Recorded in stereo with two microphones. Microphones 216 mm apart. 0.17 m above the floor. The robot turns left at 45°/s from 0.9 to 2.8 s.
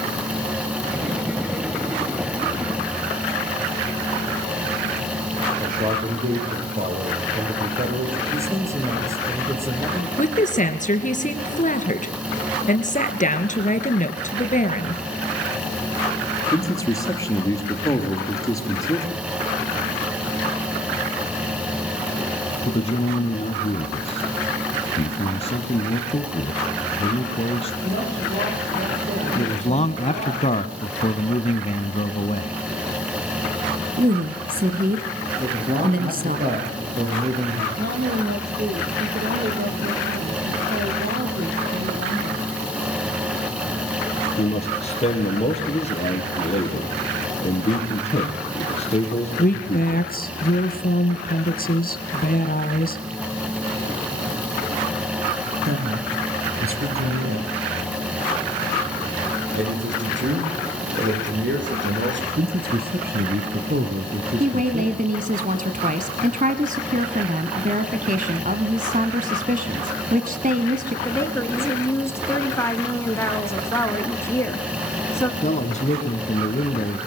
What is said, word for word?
With this answer, he seemed flattered, and sat down to write a note to the Baron. Vincent's reception of these proposals was disconcerting. But the gentleman will hear this. He found something more appropriate than he placed. It was long after dark before the moving van drove away. William, said he, and then he stopped. For the moving he must spend the most of his life in labor and be content with the stables. Weak backs, ill formed appendixes, bad eyes. It's good to know. And it is the truth that it premieres at the most Vincent's reception of these proposals. He waylaid the nieces once or twice and tried to secure for them a verification of his somber suspicions, which they mischieved. The bakeries have used thirty-five million barrels of flour each year. So Dawn's looking from the window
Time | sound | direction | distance
5.6 | a man speaking | 40° right (ahead or behind) | 6.5 m
8.3 | a man speaking | 15° right (ahead or behind) | 5.5 m
10.2 | a woman speaking | 35° left (ahead or behind) | 2.5 m
16.5 | a man speaking | 15° left (ahead or behind) | 3.5 m
22.6 | a man speaking | 30° left (ahead or behind) | 1.9 m
27.8 | a woman speaking | 55° right (ahead or behind) | 9.5 m
29.4 | a man speaking | 30° left (ahead or behind) | 1.2 m
34.0 | a woman speaking | 40° right (ahead or behind) | 1.7 m
35.4 | a man speaking | 40° right (ahead or behind) | 8.5 m
37.8 | a woman speaking | 50° right (ahead or behind) | 4 m
44.4 | a man speaking | 30° left (ahead or behind) | 5 m
49.4 | a woman speaking | 45° left (ahead or behind) | 2 m
55.6 | a woman speaking | 75° right (ahead or behind) | 5 m
59.5 | a man speaking | 60° right (ahead or behind) | 7 m
62.4 | a man speaking | 45° right (ahead or behind) | 2.0 m
64.4 | a woman speaking | 35° right (ahead or behind) | 1.3 m
71.0 | a woman speaking | 10° left (ahead or behind) | 1.8 m
75.4 | a man speaking | 35° left (ahead or behind) | 2 m